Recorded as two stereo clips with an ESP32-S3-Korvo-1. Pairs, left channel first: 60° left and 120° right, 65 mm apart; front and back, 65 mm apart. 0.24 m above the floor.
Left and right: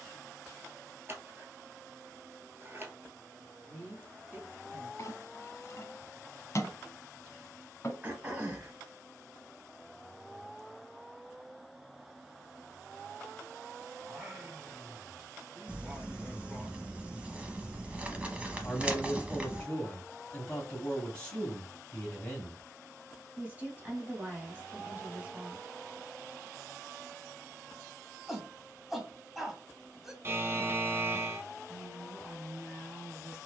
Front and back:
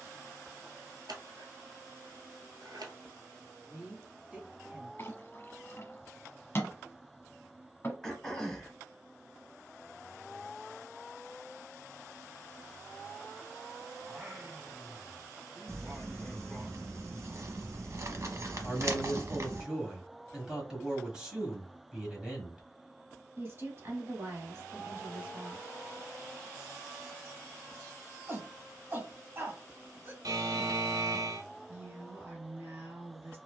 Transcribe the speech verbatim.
Our man was full of joy and thought the war would soon be at an end. He stooped under the wires and entered the swamp. You are now the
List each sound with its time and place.
1.1 s scissors: 175° right, 1.0 m
3.7 s a woman speaking: 135° right, 1.7 m
5.0 s a clink: 40° left, 0.9 m
8.0 s throat clearing: 70° right, 1.2 m
14.0 s singing: 165° right, 1.5 m
15.7 s crumpling: 175° left, 0.9 m
18.6 s a man speaking: 115° left, 1.2 m
23.4 s a woman speaking: 170° right, 1.6 m
28.3 s a shout: 155° left, 1.2 m
30.2 s a buzzer: 170° right, 0.6 m
31.7 s a woman speaking: 170° left, 1.9 m